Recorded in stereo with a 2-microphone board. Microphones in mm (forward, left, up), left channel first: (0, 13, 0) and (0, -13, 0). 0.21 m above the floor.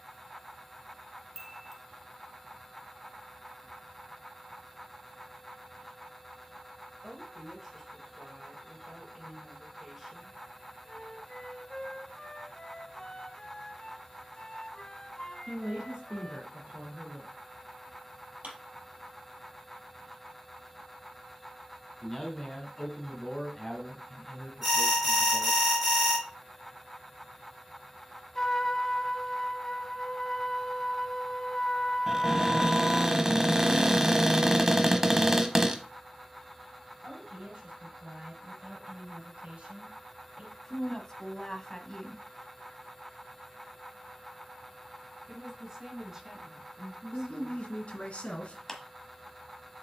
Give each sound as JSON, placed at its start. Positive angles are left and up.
{"t": 1.4, "sound": "a chime", "side_deg": -10, "distance_m": 0.9}
{"t": 7.0, "sound": "a woman speaking", "side_deg": 0, "distance_m": 3.5}
{"t": 10.8, "sound": "a flute", "side_deg": 35, "distance_m": 0.7}
{"t": 15.5, "sound": "a woman speaking", "side_deg": -35, "distance_m": 2.5}
{"t": 18.4, "sound": "a clap", "side_deg": -55, "distance_m": 4.0}
{"t": 22.0, "sound": "a man speaking", "side_deg": 15, "distance_m": 1.8}
{"t": 24.6, "sound": "an alarm", "side_deg": -5, "distance_m": 4.0}
{"t": 28.4, "sound": "a trumpet", "side_deg": 25, "distance_m": 0.5}
{"t": 32.1, "sound": "a cupboard door", "side_deg": -20, "distance_m": 0.9}
{"t": 37.0, "sound": "a woman speaking", "side_deg": -35, "distance_m": 3.5}
{"t": 40.6, "sound": "a woman speaking", "side_deg": 20, "distance_m": 1.2}
{"t": 45.3, "sound": "a woman speaking", "side_deg": -20, "distance_m": 1.2}
{"t": 47.1, "sound": "a man speaking", "side_deg": 55, "distance_m": 1.9}
{"t": 48.7, "sound": "a clap", "side_deg": 15, "distance_m": 1.2}